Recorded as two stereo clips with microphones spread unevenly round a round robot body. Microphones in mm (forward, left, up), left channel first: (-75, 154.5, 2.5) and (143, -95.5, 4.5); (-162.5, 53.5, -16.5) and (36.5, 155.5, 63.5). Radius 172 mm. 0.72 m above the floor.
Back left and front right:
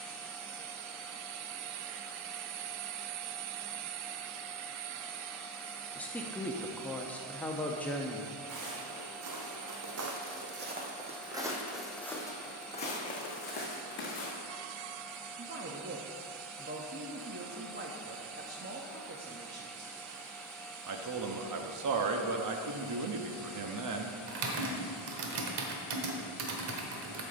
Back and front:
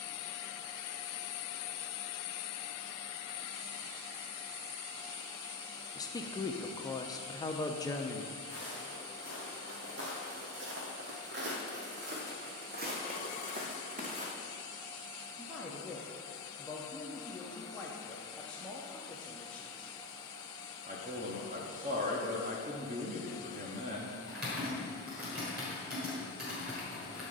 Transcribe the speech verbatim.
I speak Greek, of course, but how about German? I told him I was sorry, but I couldn't do anything for him then.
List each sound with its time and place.
6.0 s a woman speaking: 145° right, 0.6 m
8.5 s footsteps: 30° right, 2.5 m; by 14.3 s 75° left, 3 m
15.4 s a man speaking: 95° right, 0.6 m
20.9 s a man speaking: 45° right, 0.8 m
24.3 s typing on a keyboard: 35° right, 1.3 m